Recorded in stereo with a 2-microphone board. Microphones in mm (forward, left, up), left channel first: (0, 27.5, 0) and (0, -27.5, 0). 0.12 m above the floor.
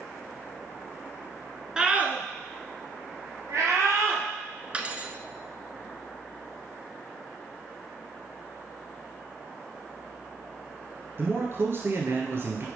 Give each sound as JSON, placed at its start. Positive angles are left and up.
{"t": 1.8, "sound": "a scream", "side_deg": -15, "distance_m": 1.3}
{"t": 4.7, "sound": "cutlery clinking", "side_deg": -25, "distance_m": 0.7}
{"t": 11.2, "sound": "a man speaking", "side_deg": -45, "distance_m": 1.9}